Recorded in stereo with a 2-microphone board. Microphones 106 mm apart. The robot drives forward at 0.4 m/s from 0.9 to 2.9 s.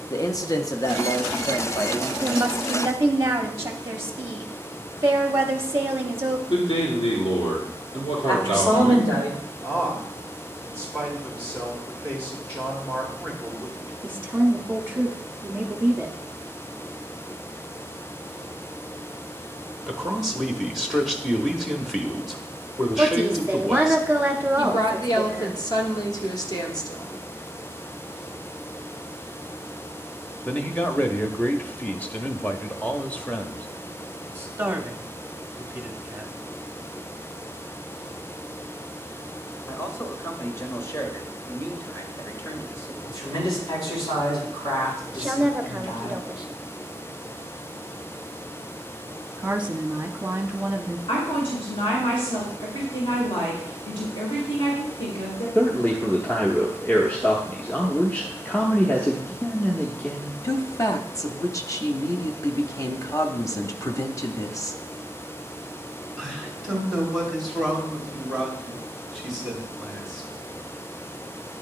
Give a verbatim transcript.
The incidence of that long-term fighting. There must be nothing now to check their speed. Fair weather sailing is over. Good day to thee, Lord. And what art thou? After Solomon died. Ah, in spite of himself, the face of John Mark wrinkled with it. He's telling the whole truth. You may believe it. Across Lethe stretched the Elysian fields, where the what shades of the west... Why not go after all? He brought the elephant suddenly to a standstill. Then he got ready a great feast and invited all his friends. Starving, repeated the cat. I also accompanied General Sheridan in the meantime that returned to the city. Tremendous exercise and craft. Shall never come if you don't wish it. Carson and I climbed one of them. I'm going to deny myself everything I like and do everything I can think of. Thirdly, from the time of Aristophanes onwards, comedy has again and again. Two facts of which she immediately became cognizant prevented this. I don't know what is wrong with you, Roger, she said at last.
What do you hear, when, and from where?
0.1 s a man speaking: 35° left (ahead or behind), 0.6 m; by 2.1 s 30° left (ahead or behind), 0.7 m
2.2 s a woman speaking: 30° right (ahead or behind), 0.6 m; by 6.4 s 25° right (ahead or behind), 0.7 m
6.5 s a man speaking: 60° left (ahead or behind), 1.9 m
8.3 s a woman speaking: 40° left (ahead or behind), 3 m
9.6 s a man speaking: 15° left (ahead or behind), 2.5 m
14.0 s a woman speaking: 20° right (ahead or behind), 1.1 m
19.9 s a man speaking: centre (ahead or behind), 0.9 m
23.0 s a woman speaking: 25° right (ahead or behind), 1.1 m
24.6 s a woman speaking: 40° left (ahead or behind), 1.1 m
30.4 s a man speaking: 15° left (ahead or behind), 0.5 m
34.4 s a man speaking: 20° right (ahead or behind), 0.7 m
39.7 s a man speaking: 25° left (ahead or behind), 1.0 m
43.0 s a man speaking: 45° left (ahead or behind), 4 m
45.1 s a woman speaking: 15° right (ahead or behind), 0.5 m
49.4 s a woman speaking: 15° right (ahead or behind), 0.7 m
51.1 s a woman speaking: 65° left (ahead or behind), 2 m
55.5 s a man speaking: 15° left (ahead or behind), 0.7 m
60.4 s a woman speaking: 35° left (ahead or behind), 0.7 m
66.2 s a man speaking: centre (ahead or behind), 1.9 m